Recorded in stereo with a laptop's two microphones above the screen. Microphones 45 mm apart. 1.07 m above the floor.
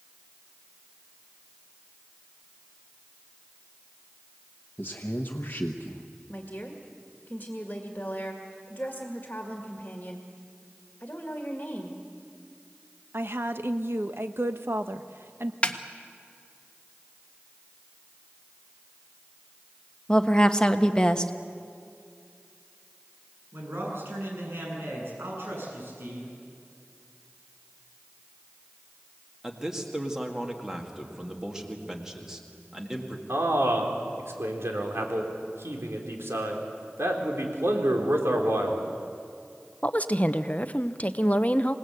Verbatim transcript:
His hands were shaking. My dear, continued Lady Belair, addressing her traveling companion, I don't know your name. I had in you a good father, and... Well, perhaps that would be best. When rocks turn into ham and eggs, I'll trust you, Steve. At this, there was ironic laughter from the Bolshevik benches, and imper- Ah, exclaimed General Apple, heaving a deep sigh. That would be plunder worth our while. What was to hinder her from taking Lorraine home?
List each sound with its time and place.
4.8 s a man speaking: 45° left (ahead or behind), 1.1 m
6.3 s a woman speaking: 35° left (ahead or behind), 1.9 m
13.1 s a woman speaking: 60° right (ahead or behind), 1.2 m
15.6 s a snare drum: 25° left (ahead or behind), 1.3 m
20.1 s a woman speaking: 20° left (ahead or behind), 1.5 m
23.5 s a man speaking: 60° right (ahead or behind), 10 m
29.4 s a man speaking: 10° right (ahead or behind), 2 m
33.3 s a man speaking: 75° right (ahead or behind), 4 m
39.8 s a woman speaking: 30° left (ahead or behind), 0.7 m